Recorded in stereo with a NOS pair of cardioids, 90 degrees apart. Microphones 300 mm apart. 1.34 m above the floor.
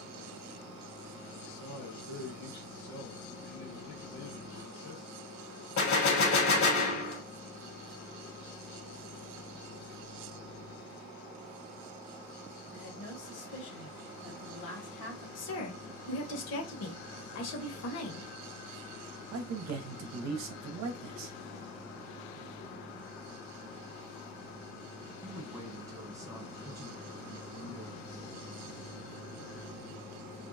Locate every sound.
1.4 s a man speaking: 65° left, 1.5 m
5.8 s a gunshot: 65° left, 1.3 m
12.7 s a woman speaking: 65° left, 1.3 m
15.3 s a woman speaking: 55° left, 1.1 m
19.3 s a man speaking: 65° right, 0.9 m
25.2 s a man speaking: 10° right, 1.2 m